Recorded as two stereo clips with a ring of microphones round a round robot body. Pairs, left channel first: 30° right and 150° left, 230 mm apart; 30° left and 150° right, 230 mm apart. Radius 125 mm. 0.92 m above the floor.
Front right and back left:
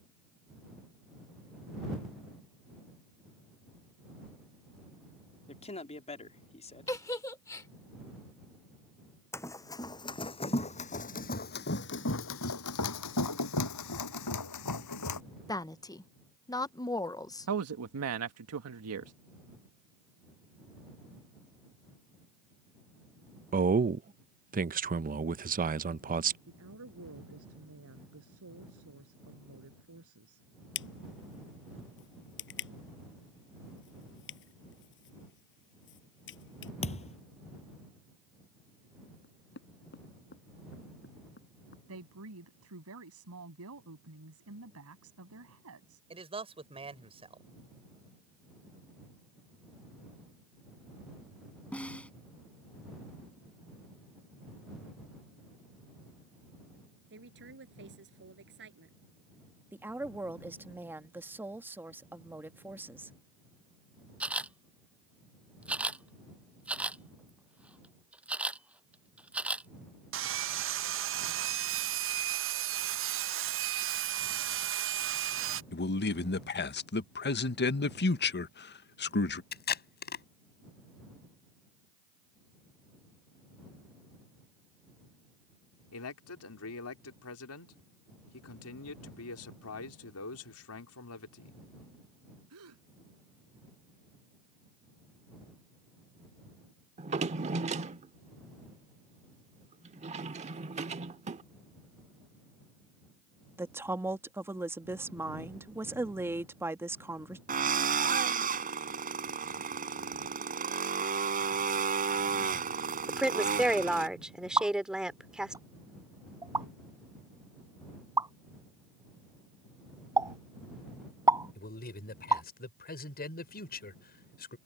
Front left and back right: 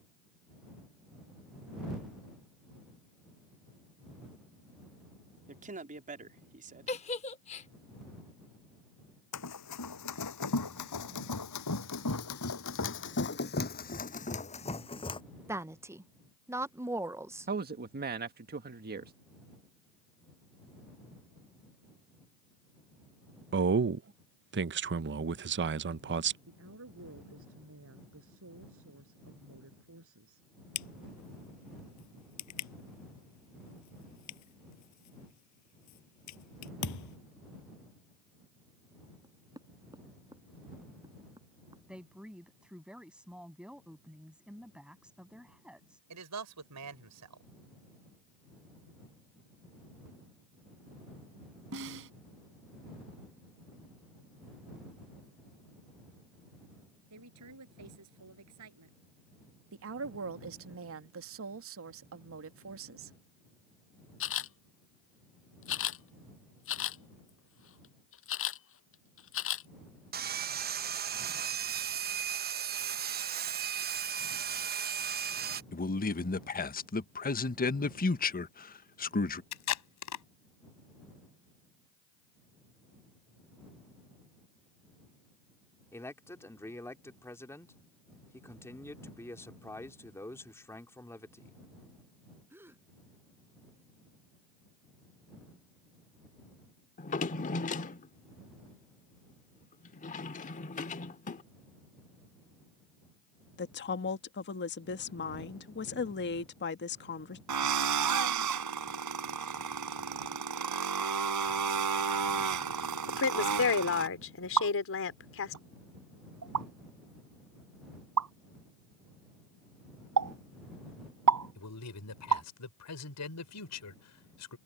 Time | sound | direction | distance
5.5 | a man speaking | 95° right | ?
6.9 | a giggle | 30° left | ?
9.3 | running footsteps | 50° left | ?
15.5 | a woman speaking | 85° right | ?
17.5 | a man speaking | 160° left | ?
23.5 | a man speaking | 165° right | ?
26.5 | a woman speaking | straight behind | ?
30.8 | a crack | 10° left | ?
36.8 | a thud | 35° left | ?
39.2 | knocking | 75° right | ?
41.9 | a woman speaking | 125° left | ?
46.1 | a man speaking | 145° right | ?
51.7 | a snare drum | 115° right | ?
57.1 | a woman speaking | 165° right | ?
59.7 | a woman speaking | 130° right | ?
64.2 | a camera shutter | 65° left | ?
70.1 | sawing | 165° left | ?
75.7 | a man speaking | 10° right | ?
79.5 | tape being pulled | 20° left | ?
85.9 | a man speaking | 50° right | ?
92.5 | a gasp | 130° left | ?
97.0 | a drawer | 90° left | ?
103.6 | a woman speaking | 70° left | ?
107.5 | a drill | 155° right | ?
113.1 | a woman speaking | 65° left | ?
114.6 | a pop | 135° right | ?
121.5 | a man speaking | 20° left | ?